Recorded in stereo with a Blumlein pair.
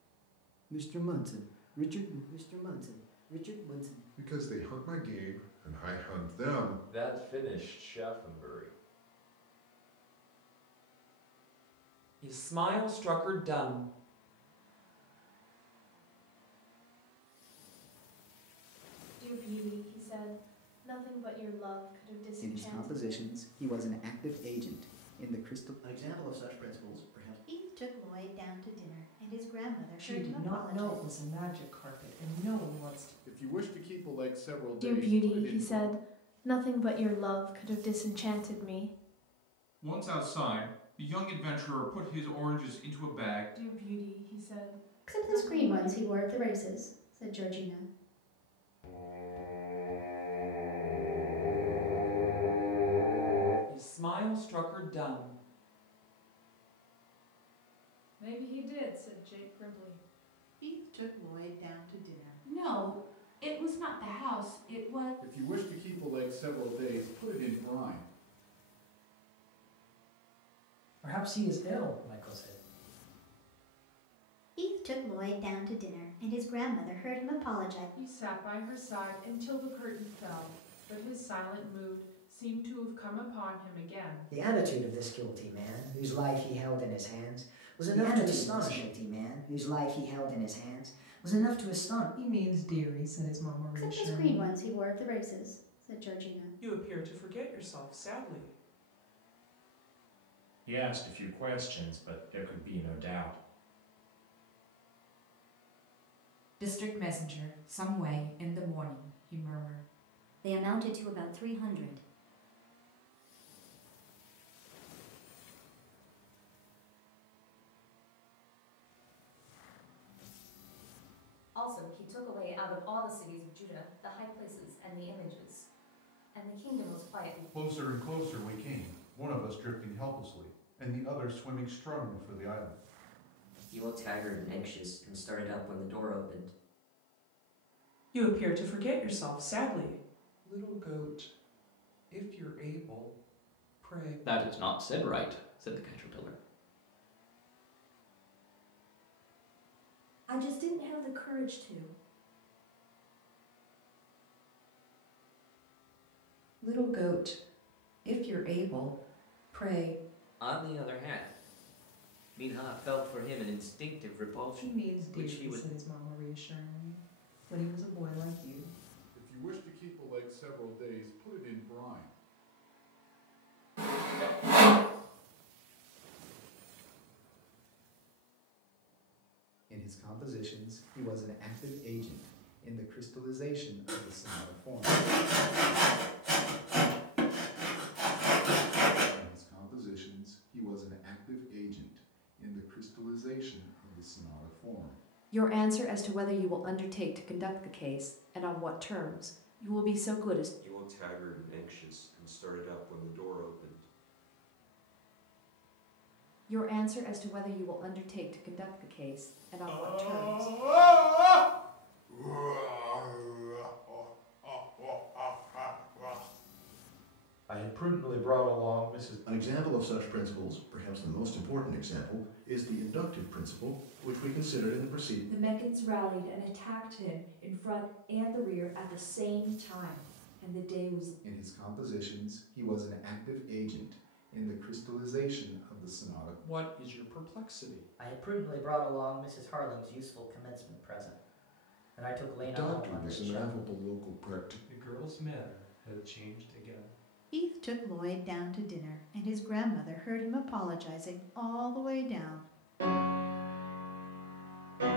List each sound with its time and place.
0.7 s a man speaking: 5° right, 0.5 m
2.3 s a man speaking: 25° right, 0.8 m
4.2 s a man speaking: 25° right, 0.8 m
6.9 s a man speaking: straight ahead, 1.0 m
12.2 s a woman speaking: 10° right, 0.8 m
19.2 s a woman speaking: straight ahead, 1.1 m
22.4 s a man speaking: 5° right, 0.5 m
25.8 s a man speaking: 50° right, 0.7 m
27.5 s a woman speaking: 25° right, 0.9 m
30.0 s a woman speaking: 5° left, 1.2 m
33.3 s a man speaking: 25° left, 0.6 m
34.8 s a woman speaking: 15° left, 0.5 m
39.8 s a man speaking: straight ahead, 1.2 m
43.5 s a woman speaking: 5° left, 1.1 m
45.1 s a woman speaking: 10° left, 1.1 m
48.8 s singing: 45° left, 0.6 m
53.7 s a woman speaking: 35° left, 0.9 m
58.2 s a woman speaking: 45° left, 0.8 m
60.6 s a woman speaking: 65° right, 0.6 m
62.5 s a woman speaking: straight ahead, 1.2 m
65.2 s a man speaking: 50° right, 0.9 m
71.0 s a man speaking: 5° left, 1.1 m
74.6 s a woman speaking: 10° left, 0.9 m
78.0 s a woman speaking: 55° left, 0.8 m
84.3 s a man speaking: 45° right, 0.7 m
87.9 s a man speaking: straight ahead, 1.3 m
92.2 s a woman speaking: 5° left, 1.2 m
93.8 s a woman speaking: 55° left, 0.6 m
96.6 s a woman speaking: 15° left, 0.9 m
100.7 s a man speaking: 65° right, 0.9 m
106.6 s a woman speaking: straight ahead, 1.2 m
110.4 s a woman speaking: 45° right, 0.6 m
121.5 s a woman speaking: 60° left, 0.7 m
127.5 s a man speaking: 5° left, 1.1 m
133.7 s a man speaking: 10° right, 1.0 m
138.1 s a woman speaking: 25° left, 0.9 m
140.4 s a woman speaking: 5° right, 1.0 m
144.2 s a man speaking: 40° left, 0.7 m
150.3 s a woman speaking: 60° right, 0.7 m
156.6 s a woman speaking: 20° right, 0.9 m
160.4 s a man speaking: 30° left, 0.7 m
164.6 s a woman speaking: 30° left, 0.9 m
169.2 s a man speaking: 50° right, 0.7 m
173.8 s sawing: 60° right, 0.9 m
179.7 s a man speaking: 5° right, 0.9 m
183.9 s sawing: 15° right, 1.0 m
189.2 s a man speaking: 15° right, 1.0 m
195.3 s a woman speaking: 15° left, 0.6 m
200.6 s a man speaking: 55° right, 0.8 m
206.5 s a woman speaking: 5° left, 0.5 m
209.7 s a scream: 20° left, 0.9 m
212.1 s laughter: 20° left, 0.7 m
217.5 s a man speaking: straight ahead, 1.0 m
219.3 s a man speaking: 60° right, 0.8 m
225.3 s a woman speaking: 60° right, 0.7 m
231.2 s a man speaking: 55° right, 0.8 m
236.4 s a man speaking: 35° left, 0.8 m
238.0 s a man speaking: 5° left, 1.1 m
242.4 s a man speaking: 40° left, 0.6 m
244.7 s a man speaking: 5° left, 1.2 m
247.3 s a woman speaking: 5° left, 0.6 m
252.8 s a piano: 65° right, 0.6 m